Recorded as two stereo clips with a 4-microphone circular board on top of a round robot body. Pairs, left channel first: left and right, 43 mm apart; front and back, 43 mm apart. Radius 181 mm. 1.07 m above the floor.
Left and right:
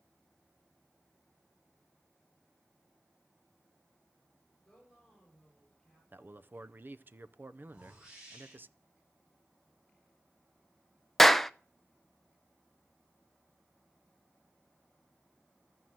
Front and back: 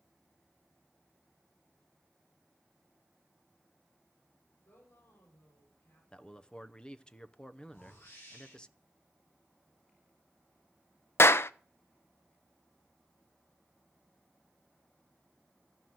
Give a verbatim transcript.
That will afford relief to your poor milliner, and at the same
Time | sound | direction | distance
4.7 | a woman speaking | 5° left | 7.5 m
6.1 | a man speaking | 65° right | 0.9 m
7.7 | a whoosh | 10° right | 5.5 m
11.2 | a clap | 5° left | 0.7 m